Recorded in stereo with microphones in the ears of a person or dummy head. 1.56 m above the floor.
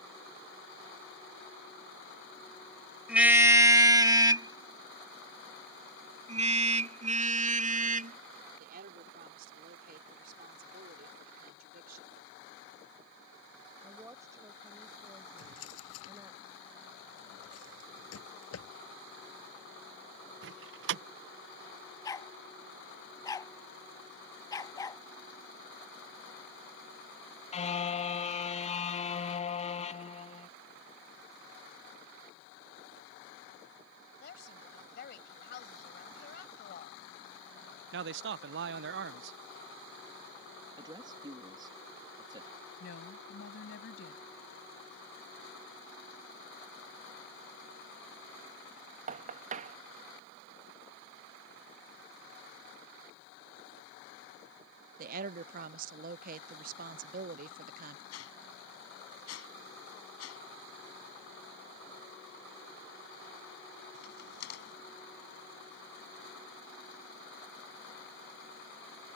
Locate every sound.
3.1 s a car horn: 5° right (ahead or behind); by 8.2 s 40° right (ahead or behind)
8.6 s a woman speaking: 55° right (ahead or behind)
13.8 s a woman speaking: 20° right (ahead or behind)
15.4 s a drawer: 85° left
20.4 s a door slam: 65° right (ahead or behind)
22.1 s a dog barking: 20° left (ahead or behind)
27.5 s a car horn: 35° left (ahead or behind)
34.2 s a woman speaking: 55° left (ahead or behind)
37.9 s a man speaking: 65° right (ahead or behind)
40.8 s a woman speaking: 25° right (ahead or behind)
42.8 s a woman speaking: 65° left (ahead or behind)
49.1 s knocking: 40° right (ahead or behind)
55.0 s a woman speaking: 50° right (ahead or behind)
58.1 s a whoosh: 90° left
63.9 s a crack: 60° left (ahead or behind)